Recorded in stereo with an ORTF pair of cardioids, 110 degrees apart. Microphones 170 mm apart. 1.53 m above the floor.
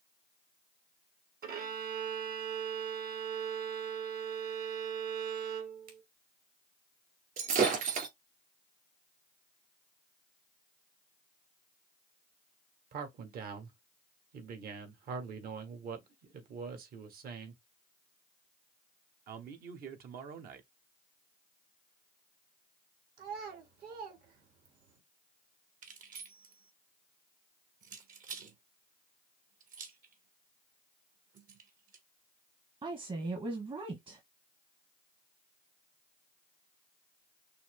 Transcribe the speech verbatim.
Park went down, he began, hardly knowing what it was he was saying. I'll meet you here tomorrow night. I say it was right.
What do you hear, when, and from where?
1.4 s a violin: 65° right, 1.7 m
5.9 s a finger snap: 60° right, 2 m
7.4 s breaking glass: 55° right, 2.5 m
12.9 s a man speaking: 65° right, 1.6 m
19.3 s a man speaking: 65° right, 1.2 m
23.2 s a child speaking: 70° right, 2 m
25.8 s keys jangling: 55° right, 1.4 m
32.8 s a woman speaking: 30° right, 1.1 m